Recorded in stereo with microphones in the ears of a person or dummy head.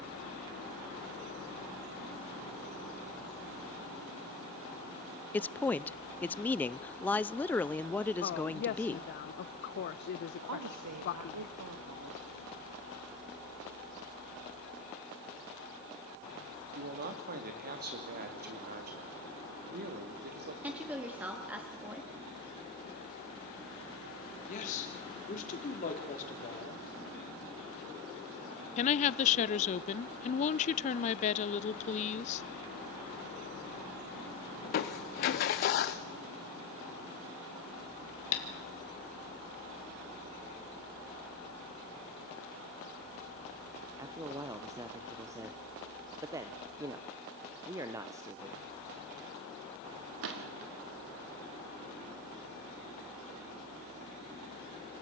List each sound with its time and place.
5.3 s a man speaking: 10° left (ahead or behind), 0.6 m
8.2 s a woman speaking: 55° left (ahead or behind), 0.6 m
10.5 s a woman speaking: 90° right, 1.8 m
16.8 s a man speaking: 50° right (ahead or behind), 2.5 m
20.6 s a woman speaking: 10° right (ahead or behind), 2.5 m
24.5 s a man speaking: 40° left (ahead or behind), 4 m
28.8 s a woman speaking: 35° left (ahead or behind), 0.6 m
34.6 s crushing: 45° left (ahead or behind), 0.9 m
38.3 s tapping: 40° left (ahead or behind), 3 m
44.0 s a man speaking: 15° right (ahead or behind), 0.8 m
50.2 s a gunshot: 60° right (ahead or behind), 1.4 m